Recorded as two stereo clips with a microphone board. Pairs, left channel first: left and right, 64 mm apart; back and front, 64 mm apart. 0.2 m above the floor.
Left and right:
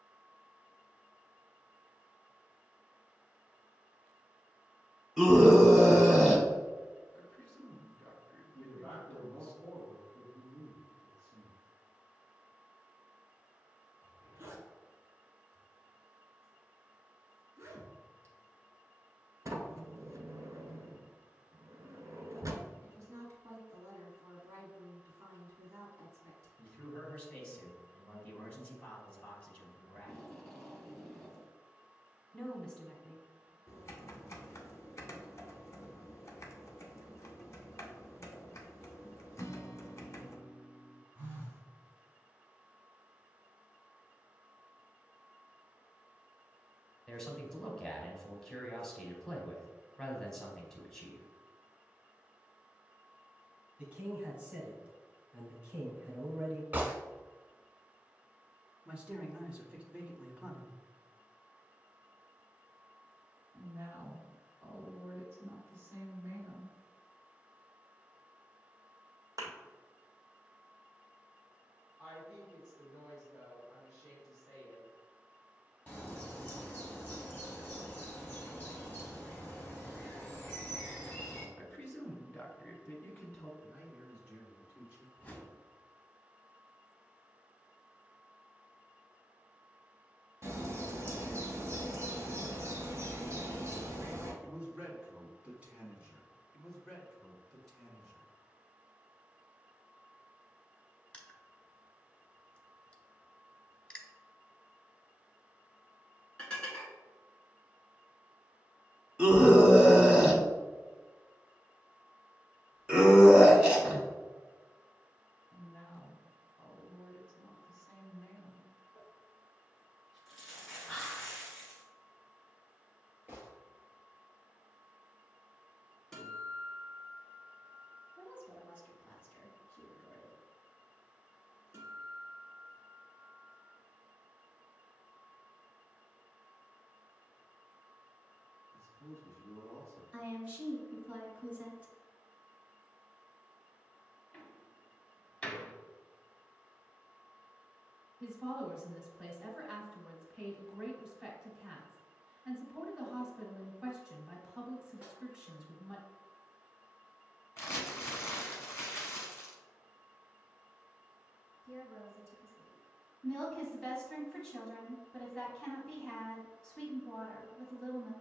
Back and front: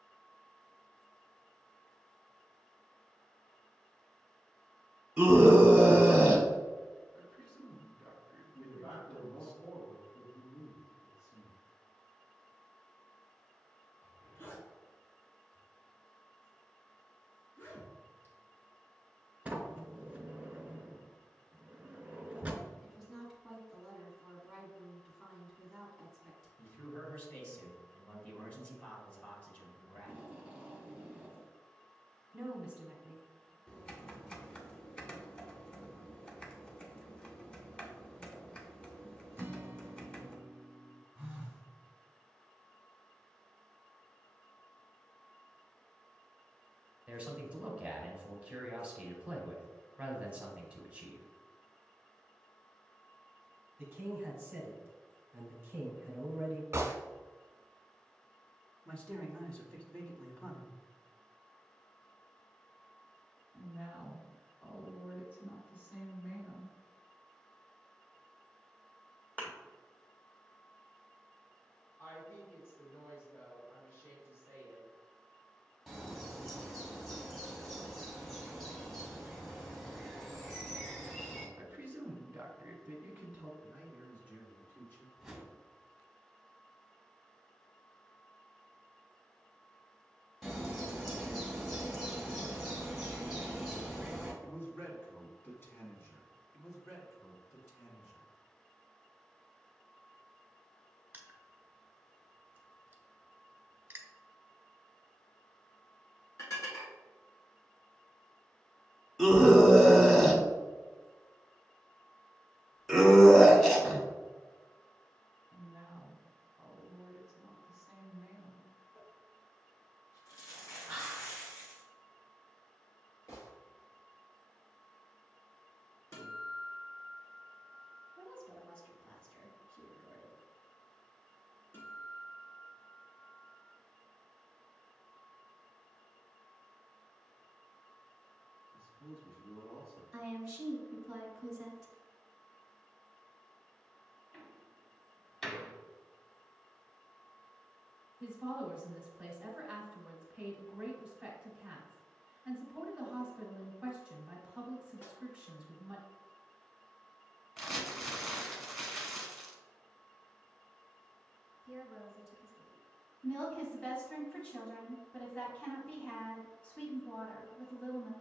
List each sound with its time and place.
5.2 s a scream: 25° right, 1.0 m
7.1 s a man speaking: 130° left, 1.1 m
8.5 s a man speaking: 175° left, 2.0 m
14.0 s a zipper: 130° right, 0.9 m
19.4 s a sliding door: 70° right, 0.7 m
22.8 s a woman speaking: 95° right, 1.6 m
26.6 s a man speaking: 135° left, 1.2 m
29.9 s tape being pulled: 15° left, 0.8 m
32.3 s a woman speaking: 30° left, 1.1 m
33.7 s typing on a keyboard: 110° left, 0.6 m
39.4 s a guitar: 50° left, 0.5 m
41.1 s a phone buzzing: 80° right, 1.7 m
47.1 s a man speaking: 15° left, 1.0 m
53.8 s a man speaking: 45° right, 1.1 m
56.7 s a gunshot: 35° right, 0.7 m
58.9 s a man speaking: 140° right, 1.0 m
63.5 s a woman speaking: 135° right, 1.7 m
69.4 s a thud: 115° right, 1.4 m
72.0 s a woman speaking: straight behind, 1.5 m
75.9 s a bird: 100° left, 1.3 m
81.6 s a man speaking: 45° left, 1.1 m
83.6 s a man speaking: 145° right, 1.9 m
85.2 s a whoosh: 70° left, 0.7 m
90.4 s a bird: 85° right, 1.2 m
94.4 s a man speaking: 150° right, 1.5 m
96.5 s a man speaking: 165° left, 1.7 m
101.1 s crushing: 25° left, 0.7 m
106.4 s dishes clattering: 160° left, 1.7 m
109.2 s a scream: 95° right, 1.0 m
115.5 s a woman speaking: 60° left, 1.2 m
119.0 s crumpling: straight behind, 1.6 m
120.9 s whispering: 55° left, 1.1 m
123.3 s a gunshot: 150° right, 1.3 m
126.1 s a guitar: 170° left, 1.3 m
128.2 s a woman speaking: 125° left, 2.0 m
131.7 s a guitar: 130° right, 1.2 m
138.7 s a man speaking: 105° right, 1.6 m
140.1 s a woman speaking: 70° right, 1.1 m
144.3 s a door slam: 115° left, 0.7 m
148.2 s a woman speaking: 40° right, 1.0 m
155.0 s a snare drum: 140° right, 1.7 m
157.6 s crumpling: 95° left, 1.1 m
161.6 s a woman speaking: 100° right, 1.9 m
163.2 s a woman speaking: 155° left, 1.0 m